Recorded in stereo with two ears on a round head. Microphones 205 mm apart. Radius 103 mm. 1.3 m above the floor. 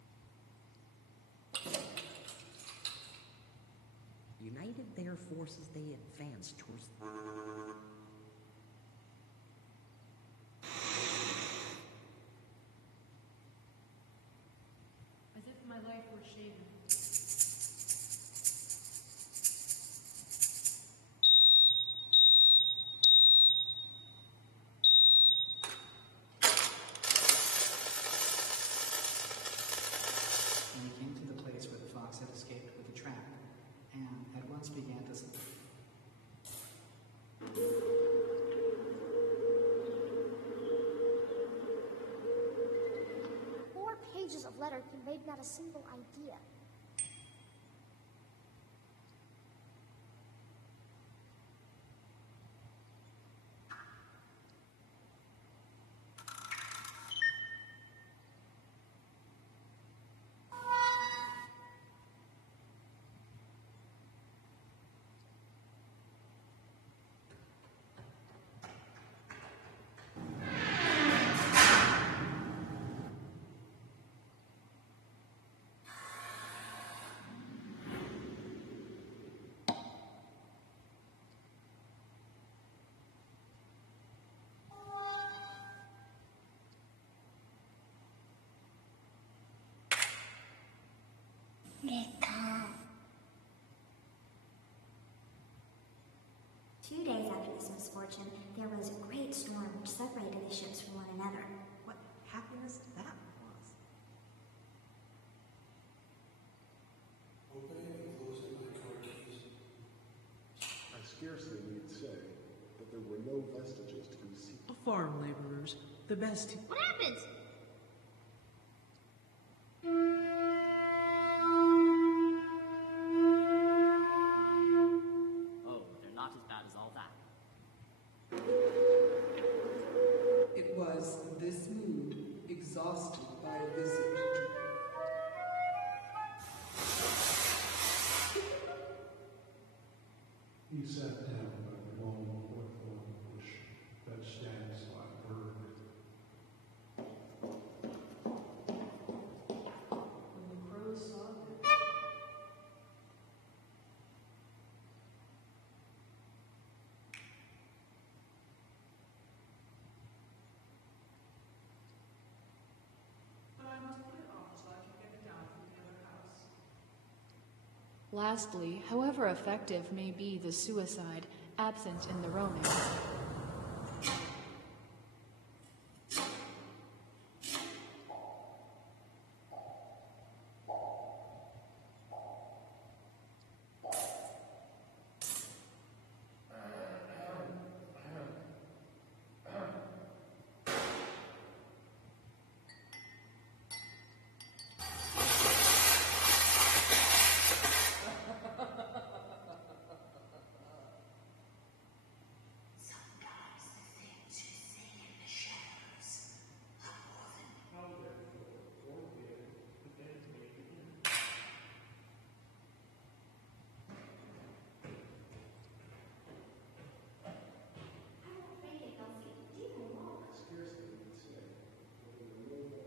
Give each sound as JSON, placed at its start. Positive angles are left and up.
{"t": 1.5, "sound": "keys jangling", "side_deg": -30, "distance_m": 1.5}
{"t": 4.4, "sound": "a man speaking", "side_deg": 45, "distance_m": 0.6}
{"t": 7.0, "sound": "typing on a keyboard", "side_deg": -5, "distance_m": 0.9}
{"t": 10.6, "sound": "snoring", "side_deg": -55, "distance_m": 1.0}
{"t": 15.3, "sound": "a woman speaking", "side_deg": 60, "distance_m": 1.7}
{"t": 16.9, "sound": "breathing", "side_deg": -45, "distance_m": 1.1}
{"t": 21.2, "sound": "a fire alarm", "side_deg": 35, "distance_m": 1.2}
{"t": 25.6, "sound": "crushing", "side_deg": -40, "distance_m": 0.9}
{"t": 27.0, "sound": "frying", "side_deg": 5, "distance_m": 1.9}
{"t": 30.7, "sound": "a man speaking", "side_deg": -60, "distance_m": 2.5}
{"t": 35.3, "sound": "a dropped coin", "side_deg": 25, "distance_m": 5.5}
{"t": 37.4, "sound": "a bird", "side_deg": 60, "distance_m": 1.3}
{"t": 43.8, "sound": "a woman speaking", "side_deg": -15, "distance_m": 0.6}
{"t": 47.0, "sound": "a bicycle bell", "side_deg": -70, "distance_m": 3.0}
{"t": 53.7, "sound": "a whoosh", "side_deg": 80, "distance_m": 2.0}
{"t": 56.2, "sound": "a camera shutter", "side_deg": 50, "distance_m": 0.9}
{"t": 60.5, "sound": "a squeak", "side_deg": -20, "distance_m": 0.7}
{"t": 67.3, "sound": "running footsteps", "side_deg": -45, "distance_m": 2.0}
{"t": 70.2, "sound": "a door slam", "side_deg": -40, "distance_m": 1.4}
{"t": 75.8, "sound": "a running tap", "side_deg": 5, "distance_m": 4.0}
{"t": 77.2, "sound": "a whoosh", "side_deg": 55, "distance_m": 1.0}
{"t": 79.7, "sound": "tapping", "side_deg": 40, "distance_m": 0.6}
{"t": 84.7, "sound": "a squeak", "side_deg": 15, "distance_m": 0.5}
{"t": 89.9, "sound": "a camera shutter", "side_deg": -5, "distance_m": 0.9}
{"t": 91.7, "sound": "a child speaking", "side_deg": -25, "distance_m": 0.6}
{"t": 96.8, "sound": "a woman speaking", "side_deg": 60, "distance_m": 1.6}
{"t": 101.9, "sound": "a woman speaking", "side_deg": -65, "distance_m": 1.7}
{"t": 107.5, "sound": "keys jangling", "side_deg": 25, "distance_m": 5.0}
{"t": 110.9, "sound": "a man speaking", "side_deg": 0, "distance_m": 1.7}
{"t": 114.7, "sound": "a woman speaking", "side_deg": 45, "distance_m": 0.6}
{"t": 116.7, "sound": "a woman speaking", "side_deg": -80, "distance_m": 1.0}
{"t": 119.8, "sound": "a flute", "side_deg": 40, "distance_m": 1.3}
{"t": 125.6, "sound": "a man speaking", "side_deg": 65, "distance_m": 0.6}
{"t": 128.3, "sound": "a bird", "side_deg": -45, "distance_m": 1.1}
{"t": 130.6, "sound": "a woman speaking", "side_deg": 40, "distance_m": 2.0}
{"t": 133.5, "sound": "a flute", "side_deg": -10, "distance_m": 1.7}
{"t": 136.4, "sound": "crumpling", "side_deg": -50, "distance_m": 8.0}
{"t": 138.3, "sound": "laughter", "side_deg": 65, "distance_m": 1.3}
{"t": 140.7, "sound": "a man speaking", "side_deg": -75, "distance_m": 4.5}
{"t": 147.0, "sound": "running footsteps", "side_deg": 55, "distance_m": 3.0}
{"t": 150.3, "sound": "a woman speaking", "side_deg": -5, "distance_m": 7.0}
{"t": 151.6, "sound": "a violin", "side_deg": 40, "distance_m": 1.2}
{"t": 157.1, "sound": "a finger snap", "side_deg": 0, "distance_m": 2.0}
{"t": 163.6, "sound": "a woman speaking", "side_deg": -60, "distance_m": 3.0}
{"t": 168.1, "sound": "a woman speaking", "side_deg": -25, "distance_m": 0.6}
{"t": 171.9, "sound": "a splash", "side_deg": 70, "distance_m": 8.0}
{"t": 174.0, "sound": "chopping", "side_deg": -75, "distance_m": 3.0}
{"t": 178.1, "sound": "a pop", "side_deg": 45, "distance_m": 7.5}
{"t": 183.9, "sound": "a dropped coin", "side_deg": -70, "distance_m": 3.0}
{"t": 186.5, "sound": "a cough", "side_deg": -10, "distance_m": 6.0}
{"t": 190.7, "sound": "a gunshot", "side_deg": -50, "distance_m": 3.5}
{"t": 192.7, "sound": "a clink", "side_deg": 20, "distance_m": 1.2}
{"t": 194.8, "sound": "crumpling", "side_deg": 5, "distance_m": 1.5}
{"t": 198.0, "sound": "laughter", "side_deg": -20, "distance_m": 2.5}
{"t": 202.8, "sound": "whispering", "side_deg": 40, "distance_m": 1.7}
{"t": 207.7, "sound": "a man speaking", "side_deg": 45, "distance_m": 4.5}
{"t": 211.0, "sound": "a camera shutter", "side_deg": -20, "distance_m": 3.5}
{"t": 213.9, "sound": "footsteps", "side_deg": -50, "distance_m": 3.0}
{"t": 218.2, "sound": "a woman speaking", "side_deg": -30, "distance_m": 4.0}
{"t": 220.2, "sound": "a man speaking", "side_deg": -60, "distance_m": 8.0}